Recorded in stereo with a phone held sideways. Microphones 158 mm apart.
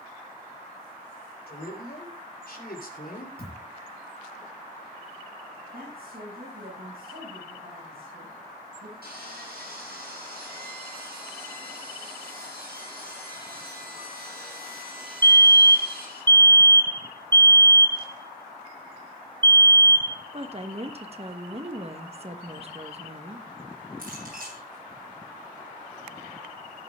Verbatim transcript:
Olivia? She explained. That's so Olivia and so good about this book. But I meant to tell you anyway, said Nurse Rosemary.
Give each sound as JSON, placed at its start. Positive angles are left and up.
{"t": 1.5, "sound": "a man speaking", "side_deg": 80, "distance_m": 3.5}
{"t": 3.4, "sound": "a thud", "side_deg": 80, "distance_m": 5.0}
{"t": 5.7, "sound": "a woman speaking", "side_deg": -80, "distance_m": 5.0}
{"t": 9.0, "sound": "sawing", "side_deg": -80, "distance_m": 8.0}
{"t": 15.2, "sound": "a fire alarm", "side_deg": -25, "distance_m": 1.4}
{"t": 20.3, "sound": "a woman speaking", "side_deg": -40, "distance_m": 1.2}
{"t": 24.0, "sound": "a clink", "side_deg": -65, "distance_m": 7.0}